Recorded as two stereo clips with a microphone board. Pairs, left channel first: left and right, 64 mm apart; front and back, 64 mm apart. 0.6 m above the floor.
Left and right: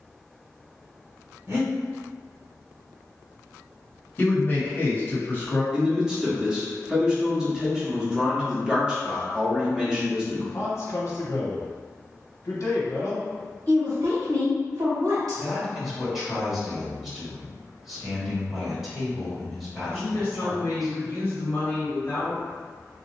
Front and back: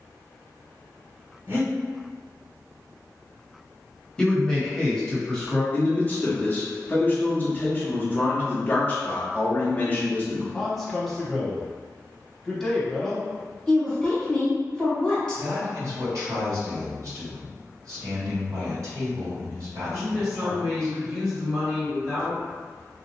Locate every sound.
1.5 s breathing: 130° right, 1.1 m
4.2 s a man speaking: 70° left, 1.1 m
5.7 s a man speaking: 20° right, 1.1 m
10.5 s a man speaking: 85° left, 1.1 m
13.7 s a woman speaking: 85° right, 1.5 m
15.3 s a man speaking: 175° right, 2.0 m
19.9 s a woman speaking: 155° left, 1.6 m